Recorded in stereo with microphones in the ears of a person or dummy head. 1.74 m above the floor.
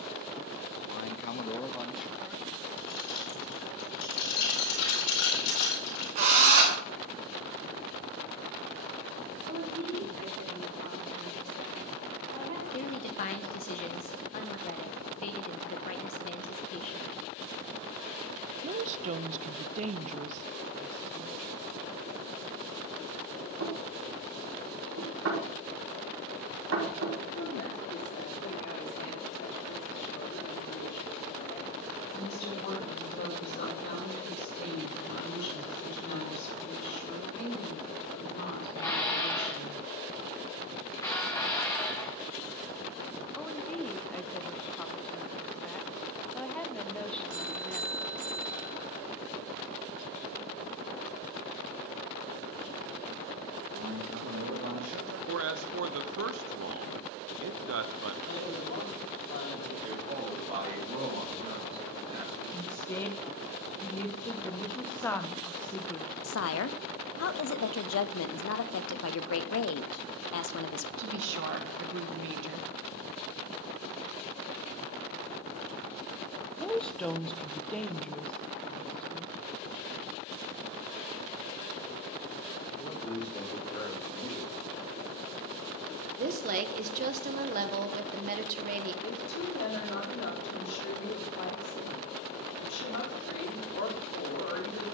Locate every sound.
0.9 s a man speaking: 50° left (ahead or behind), 0.8 m; by 2.7 s 5° right (ahead or behind), 2 m
2.8 s keys jangling: 80° left, 7 m
6.2 s a drill: 50° right (ahead or behind), 4.5 m
9.4 s a woman speaking: 65° right (ahead or behind), 5.5 m
12.7 s a woman speaking: 30° left (ahead or behind), 1.1 m
18.6 s a woman speaking: 30° right (ahead or behind), 0.6 m
23.6 s knocking: 80° right, 4.5 m
27.3 s a woman speaking: 80° left, 5 m
32.1 s a woman speaking: 45° left (ahead or behind), 8 m
38.8 s dishes clattering: 5° left (ahead or behind), 1.4 m
43.4 s a woman speaking: centre (ahead or behind), 0.8 m
47.3 s a buzzer: 40° right (ahead or behind), 3 m
53.7 s a man speaking: 75° right (ahead or behind), 1.8 m
55.3 s a man speaking: 80° right, 0.8 m
58.2 s a man speaking: 50° left (ahead or behind), 7.5 m
59.8 s a man speaking: 40° right (ahead or behind), 3 m
62.5 s a woman speaking: 5° left (ahead or behind), 1.1 m
66.2 s a woman speaking: 75° left (ahead or behind), 0.7 m
71.0 s a woman speaking: 65° right (ahead or behind), 1.7 m
76.6 s a woman speaking: 10° left (ahead or behind), 0.8 m
82.8 s a man speaking: 20° left (ahead or behind), 3 m
86.2 s a woman speaking: 40° right (ahead or behind), 1.3 m
89.0 s a woman speaking: 75° left (ahead or behind), 3.5 m